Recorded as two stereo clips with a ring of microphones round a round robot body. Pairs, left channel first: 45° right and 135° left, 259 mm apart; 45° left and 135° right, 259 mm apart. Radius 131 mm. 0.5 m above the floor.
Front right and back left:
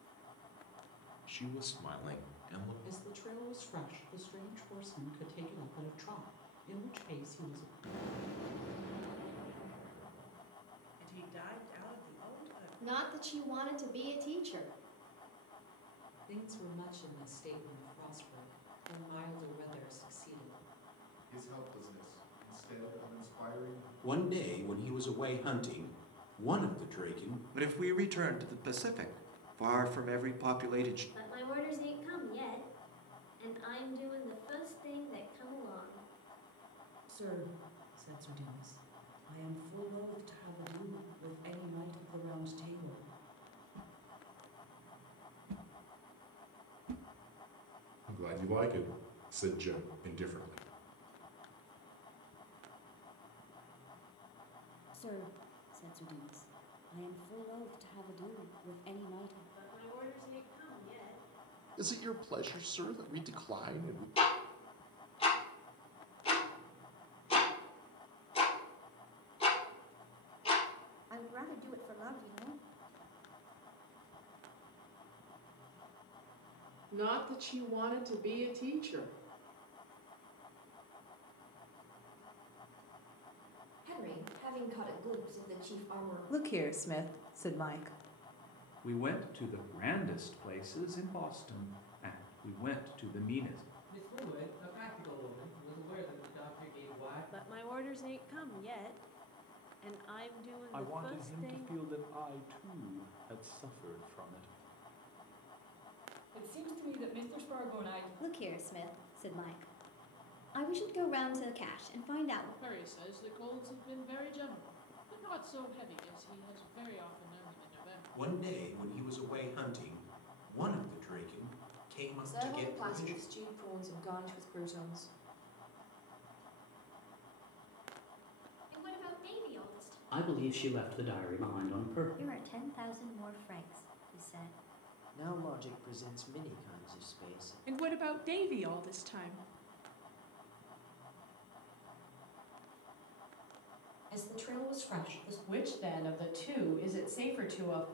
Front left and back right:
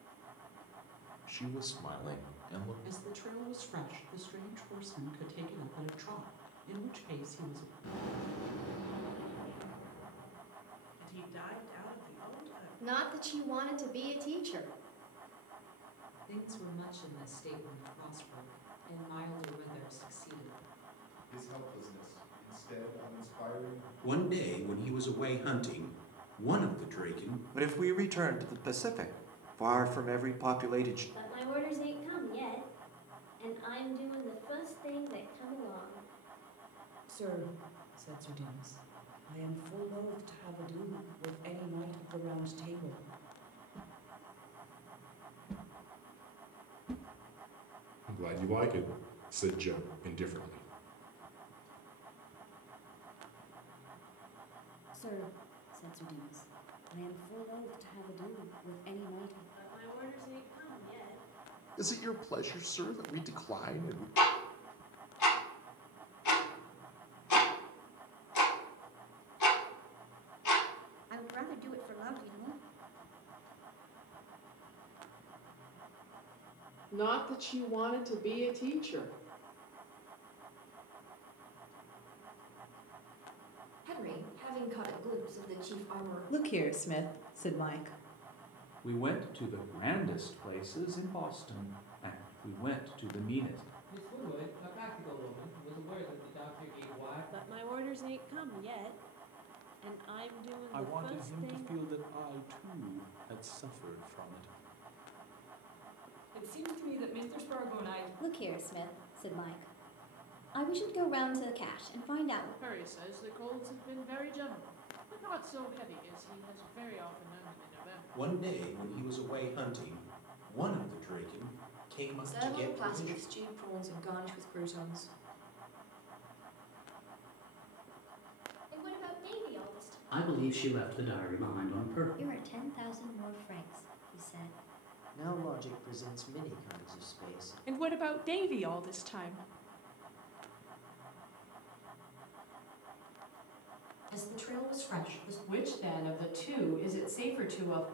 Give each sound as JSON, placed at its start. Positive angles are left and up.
{"t": 1.3, "sound": "a man speaking", "azimuth_deg": -15, "distance_m": 0.7}
{"t": 2.8, "sound": "a woman speaking", "azimuth_deg": -100, "distance_m": 1.2}
{"t": 7.8, "sound": "an explosion", "azimuth_deg": 5, "distance_m": 4.5}
{"t": 11.0, "sound": "a woman speaking", "azimuth_deg": 5, "distance_m": 1.9}
{"t": 12.8, "sound": "a woman speaking", "azimuth_deg": -175, "distance_m": 1.4}
{"t": 16.3, "sound": "a woman speaking", "azimuth_deg": 5, "distance_m": 1.8}
{"t": 21.3, "sound": "a man speaking", "azimuth_deg": -10, "distance_m": 3.0}
{"t": 24.0, "sound": "a man speaking", "azimuth_deg": 20, "distance_m": 1.2}
{"t": 27.5, "sound": "a man speaking", "azimuth_deg": 150, "distance_m": 0.9}
{"t": 31.1, "sound": "a woman speaking", "azimuth_deg": -15, "distance_m": 2.0}
{"t": 37.1, "sound": "a woman speaking", "azimuth_deg": 170, "distance_m": 2.0}
{"t": 43.8, "sound": "a whoosh", "azimuth_deg": 135, "distance_m": 0.6}
{"t": 48.1, "sound": "a man speaking", "azimuth_deg": 175, "distance_m": 1.6}
{"t": 54.9, "sound": "a woman speaking", "azimuth_deg": 5, "distance_m": 0.8}
{"t": 59.5, "sound": "a woman speaking", "azimuth_deg": 15, "distance_m": 2.0}
{"t": 61.8, "sound": "a man speaking", "azimuth_deg": 100, "distance_m": 0.6}
{"t": 64.2, "sound": "ticking", "azimuth_deg": 25, "distance_m": 2.5}
{"t": 71.1, "sound": "a woman speaking", "azimuth_deg": -155, "distance_m": 1.1}
{"t": 76.9, "sound": "a woman speaking", "azimuth_deg": 110, "distance_m": 1.2}
{"t": 83.8, "sound": "a woman speaking", "azimuth_deg": -175, "distance_m": 2.0}
{"t": 86.3, "sound": "a woman speaking", "azimuth_deg": 25, "distance_m": 0.8}
{"t": 88.8, "sound": "a man speaking", "azimuth_deg": -10, "distance_m": 0.8}
{"t": 93.9, "sound": "a man speaking", "azimuth_deg": -15, "distance_m": 1.9}
{"t": 97.3, "sound": "a woman speaking", "azimuth_deg": -130, "distance_m": 0.7}
{"t": 100.7, "sound": "a man speaking", "azimuth_deg": -145, "distance_m": 0.8}
{"t": 106.3, "sound": "a man speaking", "azimuth_deg": -155, "distance_m": 2.5}
{"t": 108.2, "sound": "a woman speaking", "azimuth_deg": -5, "distance_m": 0.9}
{"t": 112.6, "sound": "a woman speaking", "azimuth_deg": -70, "distance_m": 0.9}
{"t": 118.1, "sound": "a man speaking", "azimuth_deg": -25, "distance_m": 1.9}
{"t": 122.2, "sound": "a woman speaking", "azimuth_deg": -115, "distance_m": 1.6}
{"t": 128.7, "sound": "a woman speaking", "azimuth_deg": -60, "distance_m": 2.0}
{"t": 130.1, "sound": "a man speaking", "azimuth_deg": 15, "distance_m": 1.0}
{"t": 132.2, "sound": "a woman speaking", "azimuth_deg": 30, "distance_m": 0.9}
{"t": 135.2, "sound": "a man speaking", "azimuth_deg": -5, "distance_m": 0.9}
{"t": 137.7, "sound": "a woman speaking", "azimuth_deg": 130, "distance_m": 0.8}
{"t": 144.1, "sound": "a woman speaking", "azimuth_deg": 25, "distance_m": 3.5}
{"t": 145.5, "sound": "a woman speaking", "azimuth_deg": 30, "distance_m": 3.5}